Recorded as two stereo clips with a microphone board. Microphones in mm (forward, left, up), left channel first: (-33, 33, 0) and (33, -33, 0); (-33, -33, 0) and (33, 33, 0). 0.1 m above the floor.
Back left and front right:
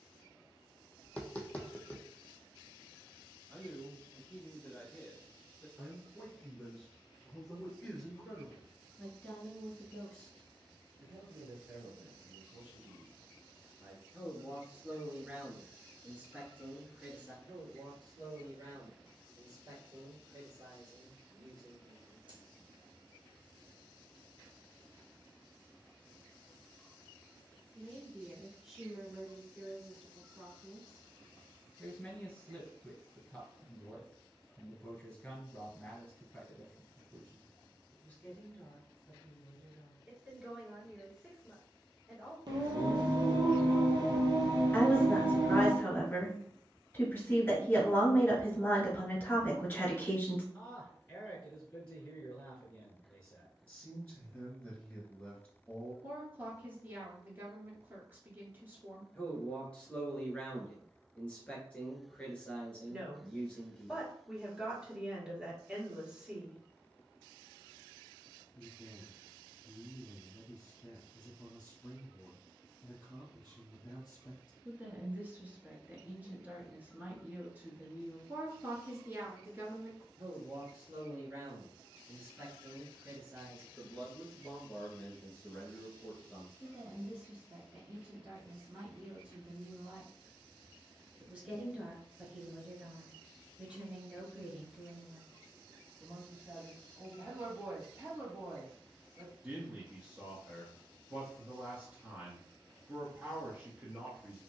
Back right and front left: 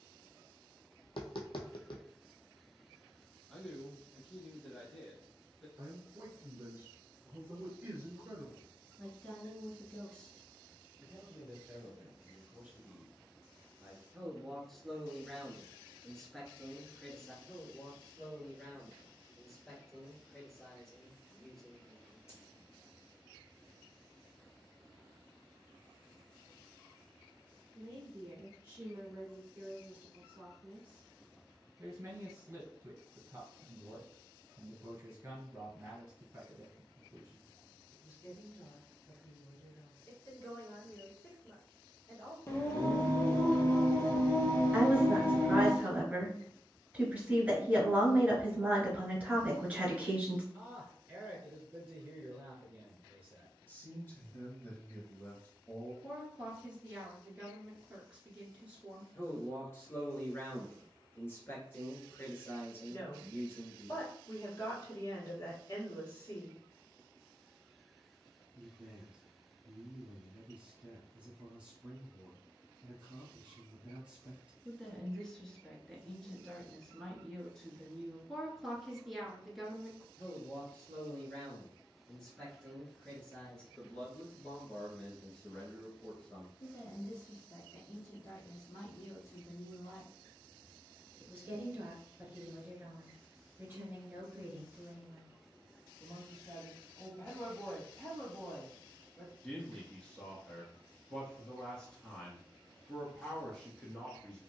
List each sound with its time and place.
1.0 s tapping: 150° right, 0.7 m
3.5 s a man speaking: 145° left, 1.8 m
5.8 s a man speaking: 45° left, 1.8 m
9.0 s a woman speaking: 165° left, 1.7 m
11.0 s a man speaking: 5° right, 1.7 m
14.1 s a man speaking: 60° right, 1.1 m
17.4 s a man speaking: 55° right, 2.0 m
22.3 s a dropped coin: 75° right, 1.8 m
27.8 s a woman speaking: 40° left, 1.1 m
31.8 s a man speaking: 70° left, 1.6 m
37.9 s a woman speaking: 165° right, 1.6 m
40.1 s a woman speaking: 120° right, 1.8 m
42.5 s singing: 75° right, 0.9 m
44.7 s a woman speaking: 100° left, 1.3 m
50.5 s a man speaking: 85° left, 1.2 m
53.7 s a man speaking: 165° right, 1.7 m
56.0 s a woman speaking: 15° right, 1.2 m
59.1 s a man speaking: 160° right, 1.4 m
62.9 s a woman speaking: 120° right, 1.6 m
68.5 s a man speaking: 115° left, 1.3 m
74.7 s a woman speaking: 65° right, 1.1 m
78.3 s a woman speaking: 45° right, 1.1 m
80.2 s a man speaking: 70° right, 1.6 m
83.8 s a man speaking: 170° left, 1.4 m
86.6 s a woman speaking: 105° right, 1.5 m
91.2 s a woman speaking: 20° left, 1.7 m
96.0 s a woman speaking: 90° right, 1.9 m
99.4 s a man speaking: 75° right, 1.2 m